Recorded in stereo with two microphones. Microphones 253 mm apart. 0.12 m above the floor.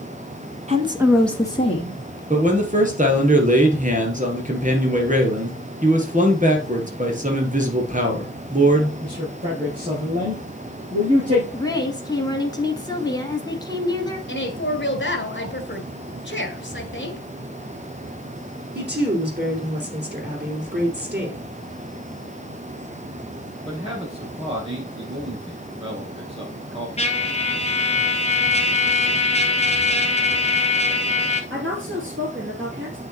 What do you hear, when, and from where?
0.7 s a woman speaking: 25° right (ahead or behind), 1.1 m; by 2.2 s 45° left (ahead or behind), 1.4 m
2.3 s a man speaking: 30° right (ahead or behind), 2 m
9.0 s a man speaking: 35° right (ahead or behind), 5 m
11.5 s a woman speaking: 15° left (ahead or behind), 1.1 m
14.3 s a woman speaking: 45° left (ahead or behind), 1.7 m
18.8 s a woman speaking: 40° right (ahead or behind), 3 m
23.6 s a man speaking: 20° right (ahead or behind), 5 m
27.0 s a trumpet: 25° left (ahead or behind), 1.3 m
31.5 s a woman speaking: 50° right (ahead or behind), 2.5 m